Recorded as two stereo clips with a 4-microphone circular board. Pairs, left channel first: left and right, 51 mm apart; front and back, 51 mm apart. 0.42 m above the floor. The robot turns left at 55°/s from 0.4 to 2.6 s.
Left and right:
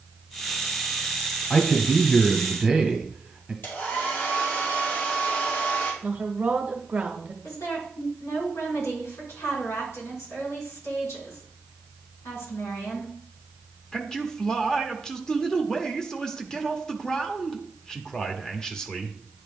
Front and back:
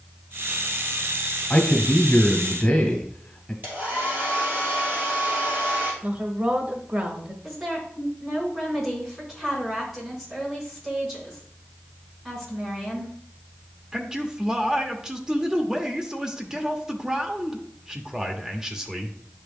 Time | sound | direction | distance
1.5 | a man speaking | 15° left | 1.1 m
3.6 | a hair dryer | 130° left | 2.5 m
6.0 | a woman speaking | 140° right | 1.1 m
7.4 | a woman speaking | 100° left | 4 m
13.9 | a man speaking | 135° left | 0.8 m